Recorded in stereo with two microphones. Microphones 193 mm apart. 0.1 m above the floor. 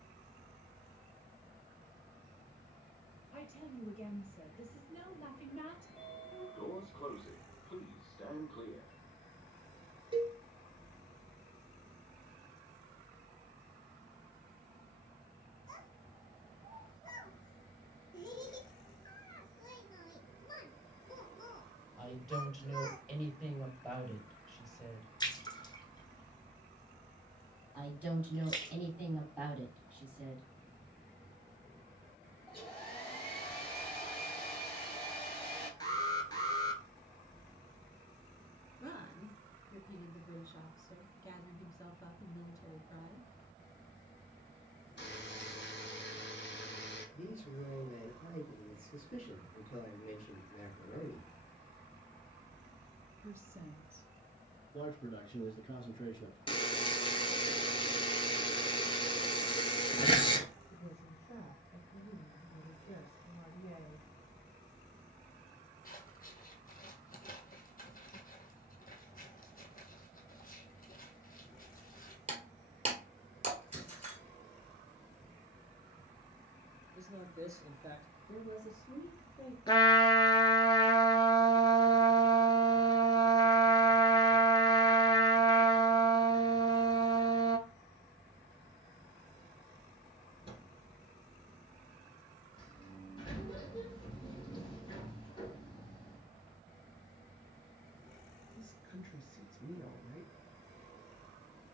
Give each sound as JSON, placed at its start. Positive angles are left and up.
{"t": 3.3, "sound": "a woman speaking", "side_deg": 35, "distance_m": 2.0}
{"t": 5.8, "sound": "a sliding door", "side_deg": 30, "distance_m": 1.2}
{"t": 10.1, "sound": "a cowbell", "side_deg": -25, "distance_m": 1.2}
{"t": 15.7, "sound": "a child speaking", "side_deg": 20, "distance_m": 0.9}
{"t": 22.0, "sound": "a woman speaking", "side_deg": 0, "distance_m": 2.5}
{"t": 25.2, "sound": "a splash", "side_deg": 20, "distance_m": 1.1}
{"t": 27.7, "sound": "a woman speaking", "side_deg": -5, "distance_m": 2.5}
{"t": 32.5, "sound": "a hair dryer", "side_deg": 30, "distance_m": 2.0}
{"t": 35.8, "sound": "an alarm", "side_deg": 20, "distance_m": 1.0}
{"t": 38.8, "sound": "a woman speaking", "side_deg": 20, "distance_m": 1.2}
{"t": 45.0, "sound": "a buzzer", "side_deg": 65, "distance_m": 2.5}
{"t": 47.1, "sound": "a man speaking", "side_deg": 40, "distance_m": 1.7}
{"t": 53.2, "sound": "a woman speaking", "side_deg": -15, "distance_m": 1.2}
{"t": 54.7, "sound": "a man speaking", "side_deg": 25, "distance_m": 1.4}
{"t": 56.5, "sound": "a buzzer", "side_deg": 25, "distance_m": 0.8}
{"t": 60.7, "sound": "a woman speaking", "side_deg": 35, "distance_m": 2.0}
{"t": 65.8, "sound": "scissors", "side_deg": 50, "distance_m": 1.0}
{"t": 72.3, "sound": "breaking glass", "side_deg": -35, "distance_m": 1.5}
{"t": 77.0, "sound": "a man speaking", "side_deg": -15, "distance_m": 1.4}
{"t": 78.3, "sound": "a woman speaking", "side_deg": 35, "distance_m": 1.8}
{"t": 79.7, "sound": "a trumpet", "side_deg": 25, "distance_m": 0.5}
{"t": 90.5, "sound": "a microwave", "side_deg": -25, "distance_m": 1.3}
{"t": 92.6, "sound": "a sliding door", "side_deg": 25, "distance_m": 1.5}
{"t": 98.5, "sound": "a woman speaking", "side_deg": 5, "distance_m": 1.2}